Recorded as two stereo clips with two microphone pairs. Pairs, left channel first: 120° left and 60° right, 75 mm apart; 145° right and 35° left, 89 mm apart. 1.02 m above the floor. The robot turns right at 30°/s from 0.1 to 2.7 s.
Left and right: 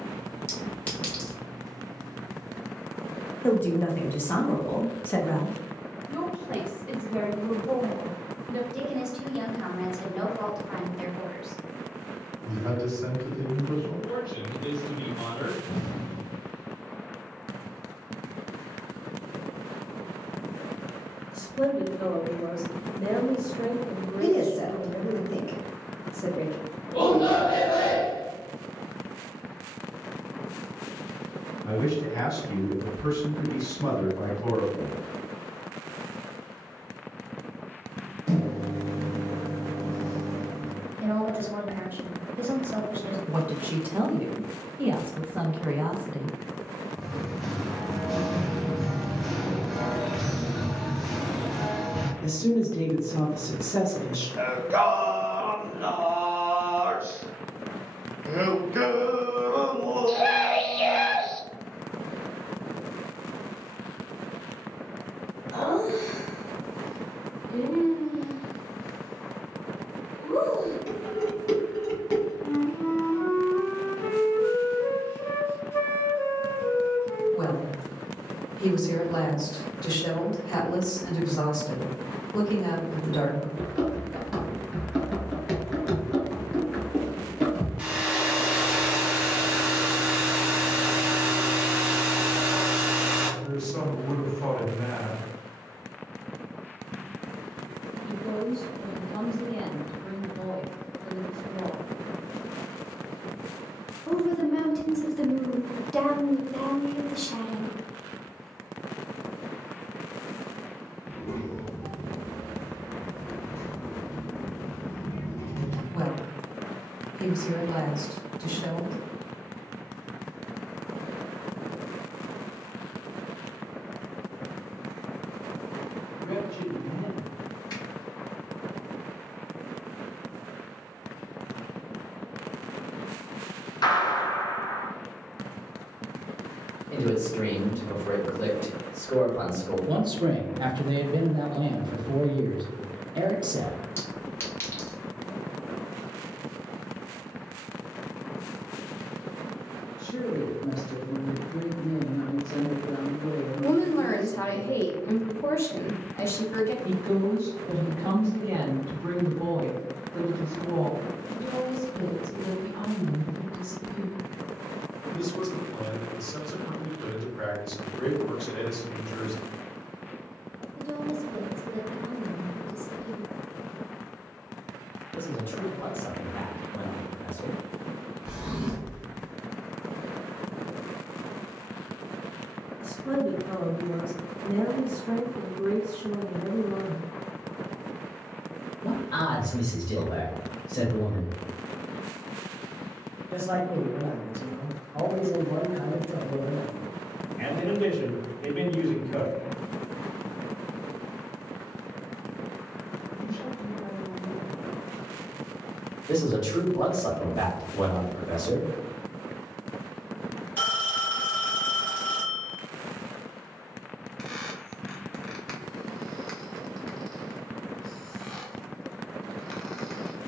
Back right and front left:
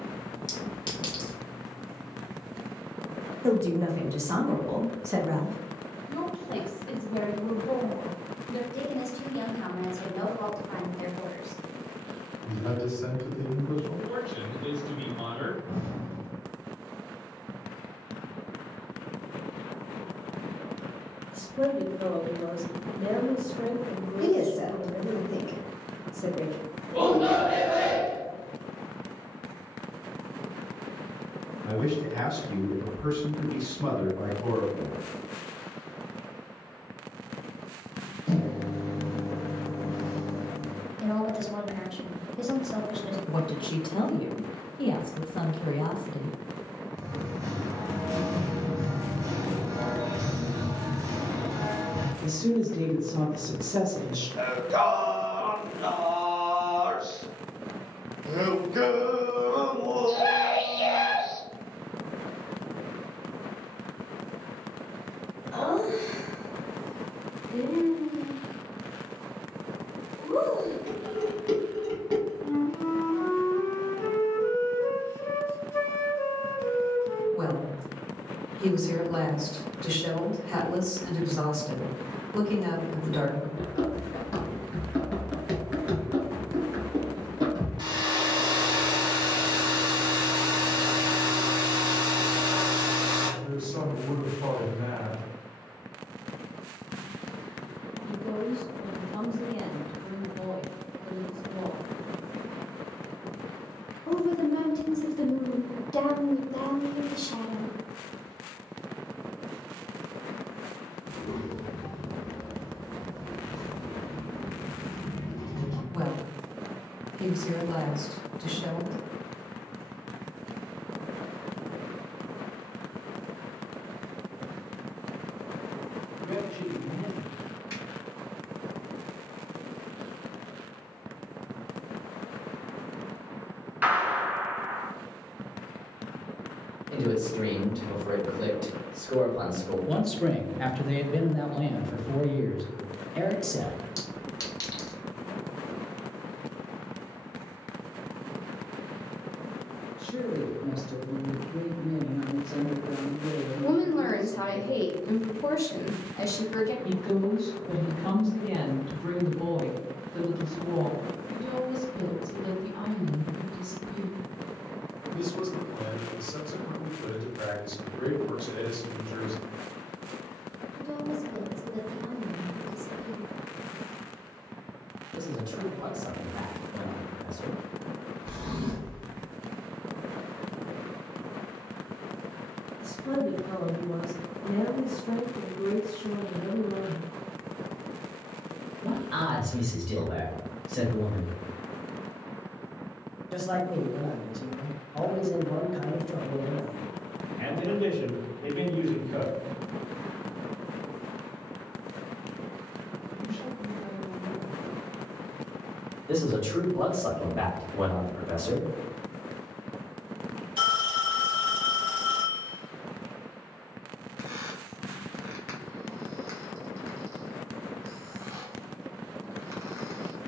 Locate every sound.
0.5 s a clink: 175° left, 1.0 m; by 1.4 s 160° right, 1.0 m
3.4 s a woman speaking: 70° left, 0.7 m
6.1 s a woman speaking: 130° right, 0.5 m
8.7 s a woman speaking: 135° right, 0.9 m
12.4 s a man speaking: 85° right, 1.1 m
14.0 s a man speaking: 95° left, 1.7 m
15.7 s an explosion: 100° left, 0.7 m
21.3 s a woman speaking: 100° left, 1.6 m
24.2 s a woman speaking: 170° left, 0.9 m
26.9 s a shout: 110° left, 0.9 m
31.6 s a man speaking: 85° left, 2.0 m
38.3 s a microwave: 95° right, 0.7 m
41.0 s a woman speaking: 40° right, 0.7 m
43.3 s a woman speaking: 125° right, 0.6 m
47.0 s singing: 30° left, 0.6 m
52.2 s a woman speaking: 75° left, 1.6 m
54.4 s singing: straight ahead, 0.9 m
60.1 s a scream: 160° right, 0.5 m
65.5 s laughter: 135° left, 1.0 m
70.9 s dishes clattering: 80° left, 1.3 m
72.4 s a flute: 165° left, 0.5 m
77.3 s a woman speaking: 95° left, 1.5 m
83.6 s running footsteps: 140° right, 1.3 m; by 87.7 s 40° left, 1.5 m
87.8 s a hair dryer: 10° left, 0.7 m
93.4 s a man speaking: 40° left, 1.2 m
98.0 s a woman speaking: 45° left, 2.0 m
104.1 s a woman speaking: 150° right, 0.8 m
111.0 s a child speaking: 170° left, 0.7 m
115.9 s a woman speaking: 115° left, 1.5 m
126.1 s a man speaking: 110° left, 1.7 m
127.7 s a finger snap: 90° left, 1.6 m
133.8 s a gunshot: 105° left, 0.5 m
136.9 s a man speaking: 60° left, 1.5 m
139.9 s a man speaking: 60° right, 0.7 m
144.0 s a clink: 175° left, 0.7 m
150.0 s a woman speaking: 115° left, 1.2 m
153.6 s a woman speaking: 170° left, 0.6 m
156.8 s a woman speaking: 65° right, 0.7 m
161.3 s a woman speaking: 65° left, 2.0 m
165.1 s a man speaking: 155° right, 0.9 m
170.8 s a woman speaking: 10° right, 0.6 m
175.1 s a man speaking: 60° left, 0.8 m
178.2 s a drawer: 15° left, 1.0 m
182.8 s a woman speaking: 130° right, 0.6 m
188.8 s a man speaking: 120° left, 1.1 m
193.3 s a man speaking: 60° right, 0.6 m
197.4 s a man speaking: 50° left, 1.8 m
203.1 s a woman speaking: 125° left, 1.0 m
206.1 s a man speaking: 100° left, 1.7 m
210.6 s a phone ringing: 55° left, 1.3 m
214.2 s a squeak: 35° left, 0.7 m